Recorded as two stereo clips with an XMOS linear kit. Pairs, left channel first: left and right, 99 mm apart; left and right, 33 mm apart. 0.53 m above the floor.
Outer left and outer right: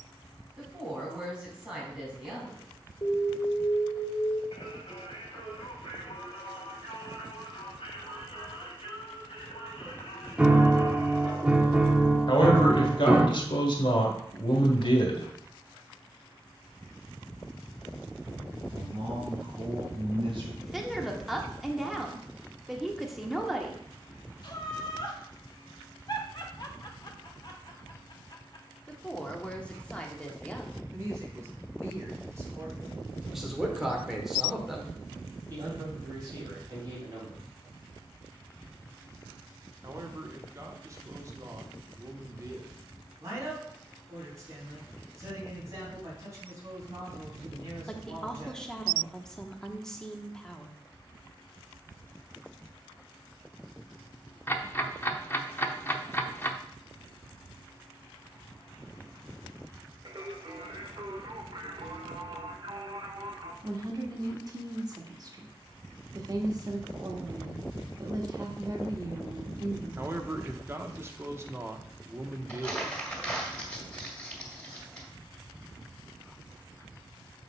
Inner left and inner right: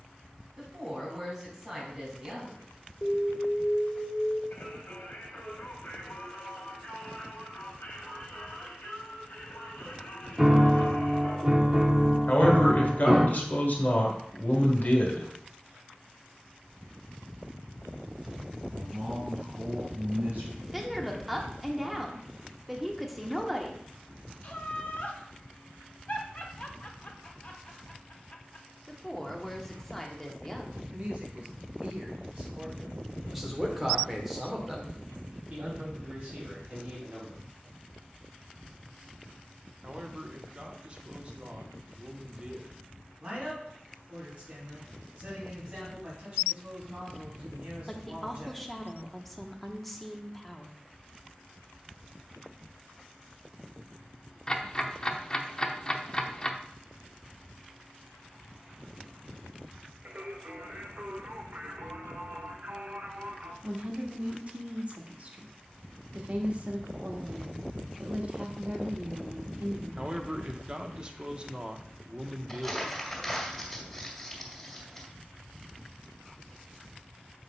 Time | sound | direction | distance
0.6 | a woman speaking | 10° right (ahead or behind) | 4 m
3.0 | an alarm | 40° left (ahead or behind) | 2.5 m
4.5 | singing | 70° left (ahead or behind) | 2 m
10.4 | a piano | 10° right (ahead or behind) | 0.7 m
12.3 | a man speaking | 55° left (ahead or behind) | 1.8 m
18.7 | a man speaking | 60° right (ahead or behind) | 3.5 m
20.6 | a woman speaking | centre (ahead or behind) | 1.1 m
24.4 | laughter | 50° left (ahead or behind) | 1.4 m
28.9 | a woman speaking | 10° left (ahead or behind) | 1.2 m
30.9 | a woman speaking | 30° right (ahead or behind) | 3 m
33.3 | a man speaking | 5° right (ahead or behind) | 1.8 m
35.5 | a man speaking | 40° right (ahead or behind) | 4.5 m
39.8 | a man speaking | 30° right (ahead or behind) | 1.0 m
43.2 | a man speaking | 35° right (ahead or behind) | 4 m
47.9 | a woman speaking | 5° left (ahead or behind) | 0.8 m
54.5 | ticking | 25° left (ahead or behind) | 0.6 m
60.0 | singing | 50° right (ahead or behind) | 1.0 m
63.6 | a woman speaking | 40° right (ahead or behind) | 1.1 m
70.0 | a man speaking | 25° right (ahead or behind) | 0.7 m
72.5 | crumpling | 10° left (ahead or behind) | 1.9 m